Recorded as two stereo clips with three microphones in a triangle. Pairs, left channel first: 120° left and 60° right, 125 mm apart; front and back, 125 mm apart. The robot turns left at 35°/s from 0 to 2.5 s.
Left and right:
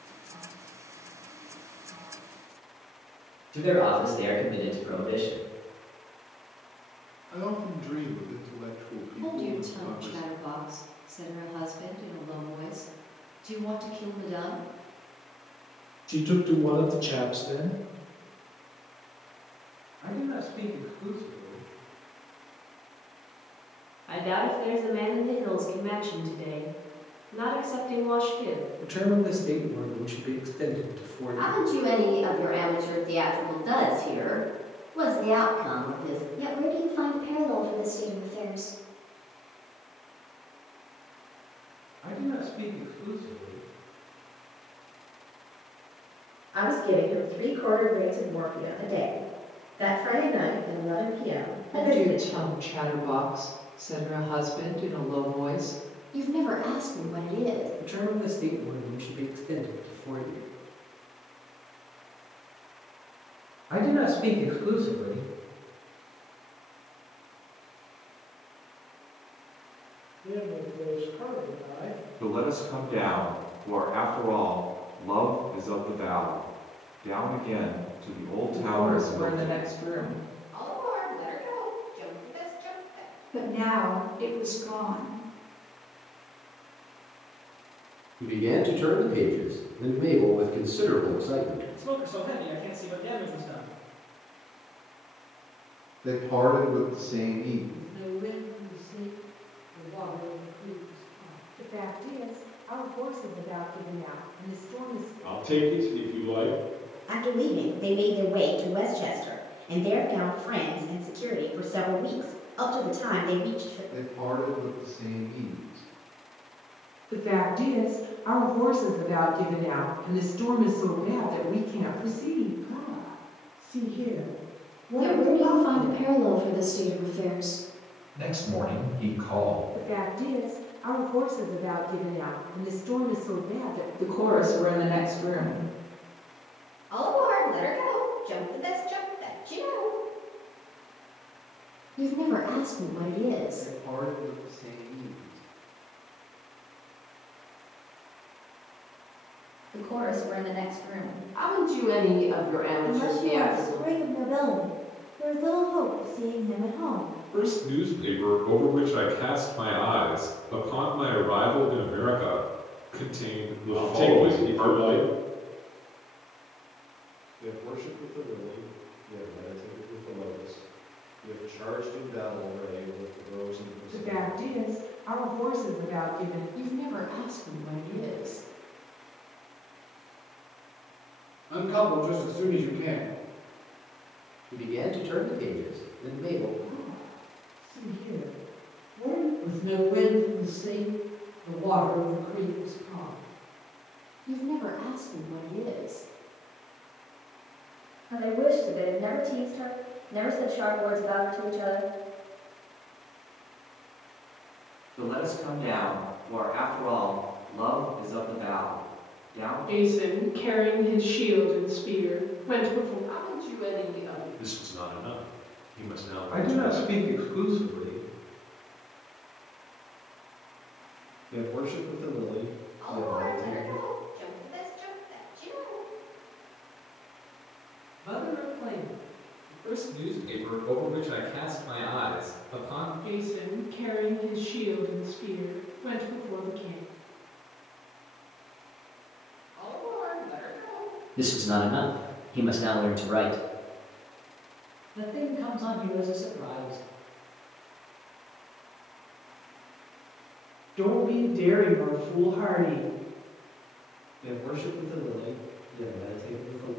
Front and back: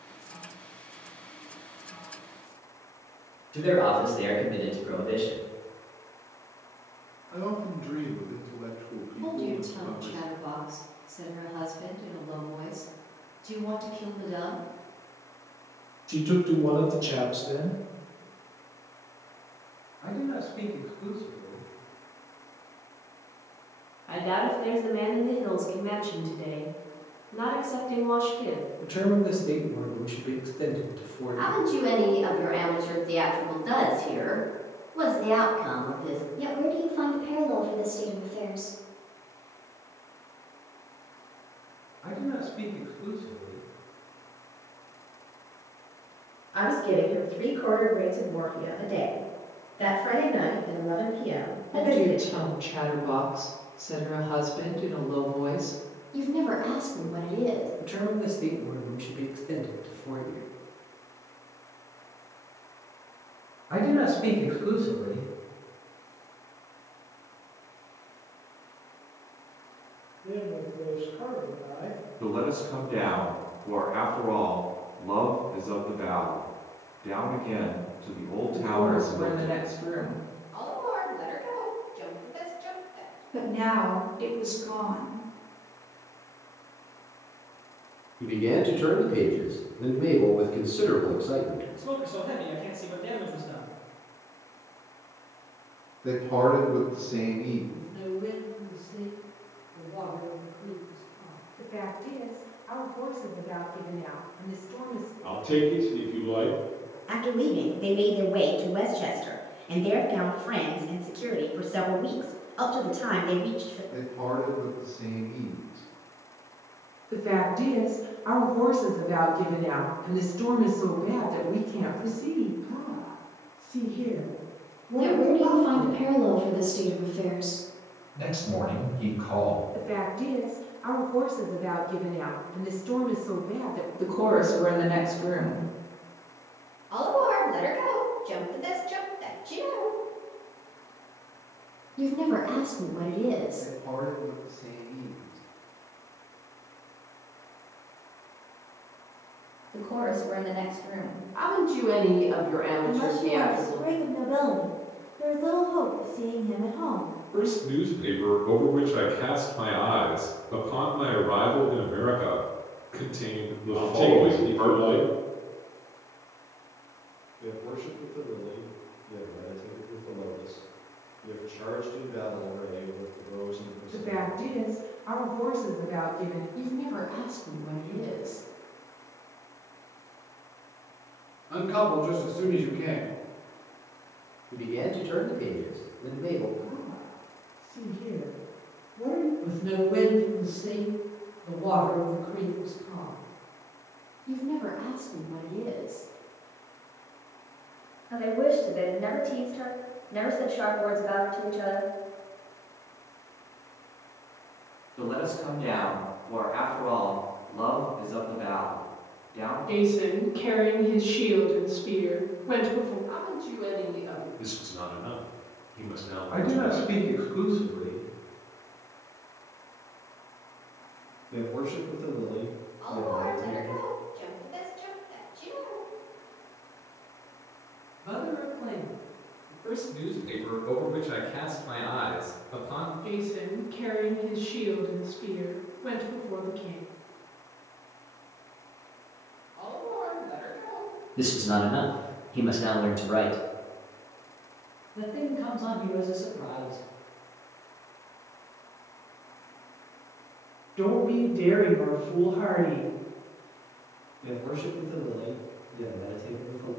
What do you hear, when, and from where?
3.5 s a man speaking: 75° left, 1.8 m
7.3 s a man speaking: 160° right, 1.0 m
9.2 s a woman speaking: 140° right, 1.7 m
16.1 s a man speaking: 145° left, 1.2 m
20.0 s a man speaking: 10° right, 1.9 m
24.1 s a woman speaking: 50° left, 1.1 m
28.8 s a man speaking: 30° left, 1.4 m
31.4 s a woman speaking: 145° right, 1.5 m
36.4 s a woman speaking: 175° right, 2.0 m
42.0 s a man speaking: 75° right, 1.7 m
46.5 s a woman speaking: 5° left, 1.6 m
51.7 s a woman speaking: 105° left, 1.3 m
56.1 s a woman speaking: 150° right, 1.5 m
57.8 s a man speaking: 115° right, 1.1 m
63.7 s a man speaking: 125° right, 1.5 m
70.2 s a man speaking: 160° right, 1.6 m
72.2 s a man speaking: 135° right, 1.1 m
78.5 s a woman speaking: 135° left, 1.5 m
80.5 s a woman speaking: 55° left, 1.5 m
83.3 s a woman speaking: 170° right, 2.0 m
88.2 s a man speaking: 50° right, 1.0 m
91.8 s a man speaking: straight behind, 1.8 m
96.0 s a man speaking: 120° right, 1.9 m
97.7 s a man speaking: 165° right, 1.9 m
101.6 s a woman speaking: 70° right, 1.3 m
105.2 s a man speaking: 60° left, 1.6 m
107.1 s a woman speaking: 110° right, 1.6 m
113.9 s a man speaking: 155° left, 1.1 m
117.1 s a woman speaking: 135° left, 1.4 m
122.6 s a woman speaking: 130° right, 1.9 m
125.0 s a woman speaking: 175° left, 1.5 m
128.2 s a man speaking: 10° left, 1.8 m
129.7 s a woman speaking: 105° right, 1.3 m
134.0 s a woman speaking: 95° left, 1.4 m
136.9 s a woman speaking: 170° right, 1.7 m
142.0 s a woman speaking: 120° left, 1.1 m
143.6 s a man speaking: straight ahead, 1.7 m
149.7 s a woman speaking: 140° right, 1.9 m
151.3 s a woman speaking: 125° left, 1.1 m
152.8 s a woman speaking: 135° left, 1.3 m
157.3 s a man speaking: 145° right, 1.3 m
163.7 s a man speaking: 150° right, 1.5 m
167.4 s a man speaking: 150° right, 2.0 m
173.9 s a woman speaking: 170° right, 1.3 m
176.6 s a woman speaking: 45° left, 1.6 m
181.5 s a man speaking: 80° left, 1.5 m
184.5 s a man speaking: 35° left, 1.1 m
186.6 s a woman speaking: 45° right, 1.3 m
189.4 s a man speaking: 105° left, 1.8 m
194.3 s a woman speaking: 140° right, 1.1 m
198.1 s a woman speaking: 75° right, 1.2 m
205.0 s a man speaking: 70° left, 1.9 m
209.7 s a woman speaking: 50° left, 1.9 m
213.1 s a woman speaking: 170° right, 1.7 m
214.4 s a man speaking: 140° right, 1.3 m
216.3 s a man speaking: 50° left, 1.3 m
221.3 s a man speaking: 175° left, 1.1 m
222.8 s a woman speaking: 10° left, 1.4 m
228.0 s a woman speaking: 170° right, 1.5 m
229.6 s a man speaking: 75° right, 1.1 m
233.0 s a woman speaking: 85° right, 1.2 m
239.6 s a woman speaking: 155° right, 1.6 m
241.2 s a man speaking: 25° right, 1.4 m
244.9 s a man speaking: 5° left, 1.4 m
250.8 s a woman speaking: 40° left, 1.5 m
254.2 s a man speaking: 175° right, 1.7 m